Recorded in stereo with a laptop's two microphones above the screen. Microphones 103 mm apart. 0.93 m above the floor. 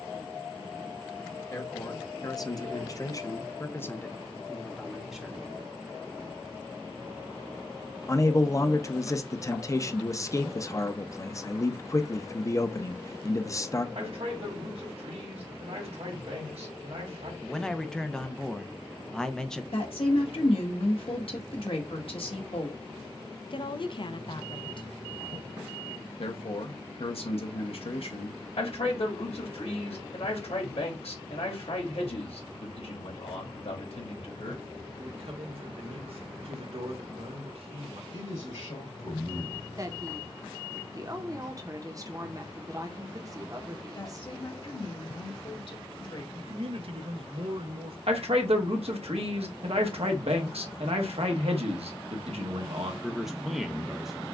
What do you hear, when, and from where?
1.5 s a man speaking: 35° left (ahead or behind), 1.3 m; by 5.5 s 10° right (ahead or behind), 1.1 m
8.1 s a man speaking: 30° left (ahead or behind), 0.8 m
13.9 s a man speaking: 80° right, 2 m
17.4 s a man speaking: 5° left (ahead or behind), 0.6 m
19.7 s a woman speaking: 65° left (ahead or behind), 1.7 m
23.5 s a woman speaking: 50° left (ahead or behind), 0.7 m
26.2 s a man speaking: 65° left (ahead or behind), 0.8 m
28.6 s a man speaking: 70° left (ahead or behind), 2.5 m
35.0 s a man speaking: 75° right (ahead or behind), 1.7 m
38.1 s a man speaking: 75° left (ahead or behind), 3.5 m
39.8 s a woman speaking: 35° right (ahead or behind), 1.0 m
44.0 s a woman speaking: 55° left (ahead or behind), 2.5 m
46.4 s a man speaking: 60° right (ahead or behind), 0.8 m
48.1 s a man speaking: 75° right (ahead or behind), 1.1 m
53.0 s a man speaking: 5° right (ahead or behind), 0.6 m